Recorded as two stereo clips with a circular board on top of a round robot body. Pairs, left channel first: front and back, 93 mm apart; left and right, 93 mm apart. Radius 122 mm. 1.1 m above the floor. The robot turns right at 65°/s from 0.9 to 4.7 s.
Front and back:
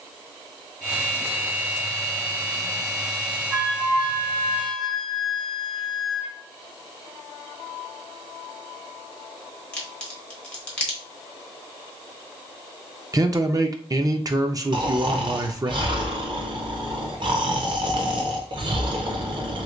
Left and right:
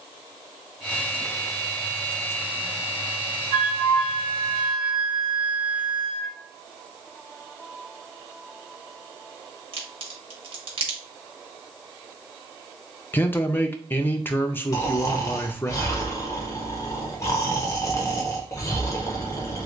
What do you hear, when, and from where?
3.5 s a flute: 85° right, 0.6 m; by 6.3 s 5° right, 0.6 m
9.7 s a crack: 80° right, 1.2 m
13.1 s a man speaking: 150° left, 0.6 m
14.7 s snoring: 145° left, 0.7 m